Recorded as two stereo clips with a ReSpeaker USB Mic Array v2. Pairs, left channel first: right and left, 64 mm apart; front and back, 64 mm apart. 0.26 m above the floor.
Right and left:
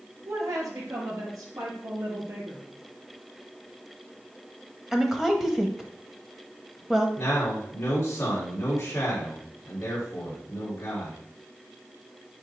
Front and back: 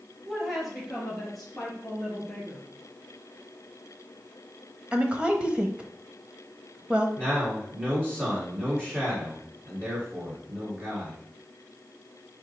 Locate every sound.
0.2 s a woman speaking: 95° left, 3.5 m; by 2.7 s 75° left, 4.5 m
4.9 s a woman speaking: 160° left, 0.9 m
7.2 s a man speaking: 130° right, 2 m